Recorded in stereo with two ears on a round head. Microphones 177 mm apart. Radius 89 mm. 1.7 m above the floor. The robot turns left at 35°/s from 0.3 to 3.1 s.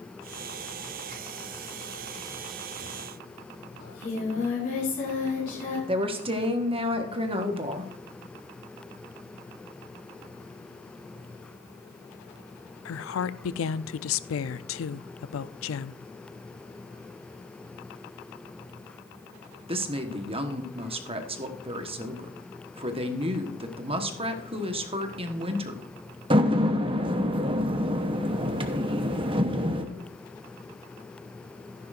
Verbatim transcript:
You are my sunshine. They were staying now at Grenoble. Her heart began to despair, too, about Jem. This made the young muskrats look very sober, for they knew that the muskrat who is hurt in winter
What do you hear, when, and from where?
3.8 s singing: 50° left (ahead or behind), 4.5 m
5.9 s a woman speaking: 30° right (ahead or behind), 1.3 m
12.8 s a woman speaking: 70° left (ahead or behind), 0.6 m
19.7 s a woman speaking: 30° right (ahead or behind), 1.2 m
26.3 s a door slam: 25° right (ahead or behind), 0.8 m